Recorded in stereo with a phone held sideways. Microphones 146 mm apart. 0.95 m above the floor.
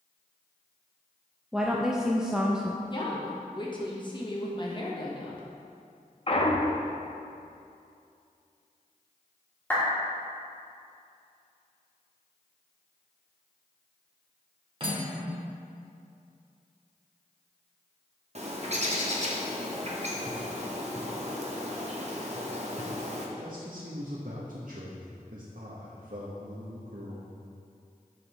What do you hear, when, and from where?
1.5 s a woman speaking: 5° right (ahead or behind), 0.5 m
2.9 s a woman speaking: 35° left (ahead or behind), 1.2 m
6.3 s a clunk: 40° left (ahead or behind), 0.6 m
9.7 s a clap: 15° left (ahead or behind), 2.5 m
14.8 s cutlery clinking: 40° right (ahead or behind), 1.6 m
18.4 s a bird: 50° right (ahead or behind), 0.9 m
23.4 s a man speaking: 65° right (ahead or behind), 0.9 m